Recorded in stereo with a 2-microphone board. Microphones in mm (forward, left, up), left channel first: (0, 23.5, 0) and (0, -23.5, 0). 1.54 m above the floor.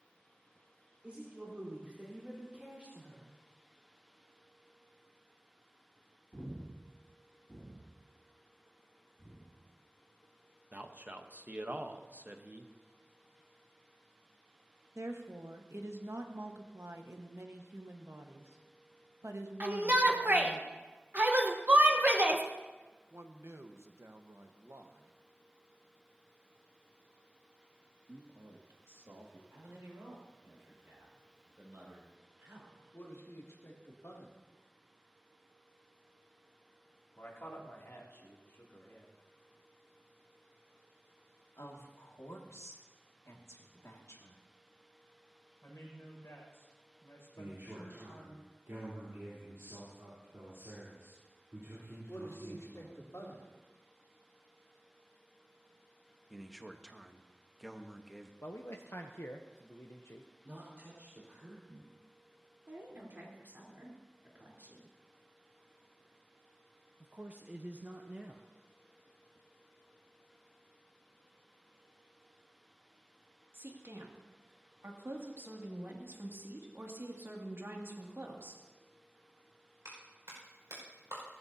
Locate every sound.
1.0 s a woman speaking: 25° right (ahead or behind), 4 m
6.3 s breathing: 75° right (ahead or behind), 6 m
10.7 s a man speaking: 35° right (ahead or behind), 1.0 m
14.9 s a woman speaking: 75° right (ahead or behind), 1.4 m
19.6 s a shout: 35° right (ahead or behind), 1.2 m
23.1 s a man speaking: 70° right (ahead or behind), 1.2 m
28.1 s a man speaking: 65° right (ahead or behind), 2 m
29.5 s a man speaking: 65° right (ahead or behind), 5 m
32.9 s a man speaking: 75° left (ahead or behind), 2.5 m
37.1 s a man speaking: 55° left (ahead or behind), 3 m
41.6 s a woman speaking: 80° left, 2 m
45.6 s a man speaking: 65° left (ahead or behind), 6 m
47.4 s a man speaking: 85° right, 3.5 m
52.1 s a man speaking: 80° left, 3.5 m
56.3 s a man speaking: 5° right (ahead or behind), 1.2 m
58.4 s a man speaking: 65° left (ahead or behind), 0.8 m
60.4 s a woman speaking: 45° right (ahead or behind), 4.5 m
62.7 s a woman speaking: 50° right (ahead or behind), 4 m
67.0 s a man speaking: 35° right (ahead or behind), 0.7 m
73.5 s a woman speaking: 55° right (ahead or behind), 2.5 m
79.8 s a clap: 85° right, 5.5 m